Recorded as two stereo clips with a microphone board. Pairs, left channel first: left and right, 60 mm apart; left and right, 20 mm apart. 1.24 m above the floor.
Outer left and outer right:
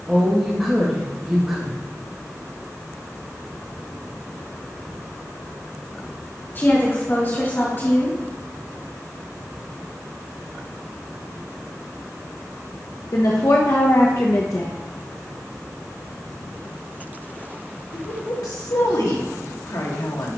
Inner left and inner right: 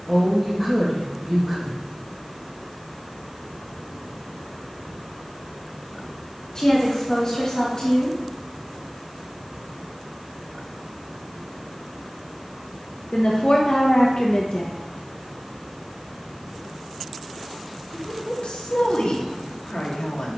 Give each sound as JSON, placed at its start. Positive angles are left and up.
{"t": 0.1, "sound": "a woman speaking", "side_deg": -10, "distance_m": 2.0}
{"t": 6.5, "sound": "a woman speaking", "side_deg": 35, "distance_m": 3.5}
{"t": 13.1, "sound": "a woman speaking", "side_deg": 60, "distance_m": 0.9}
{"t": 17.9, "sound": "a woman speaking", "side_deg": 80, "distance_m": 1.7}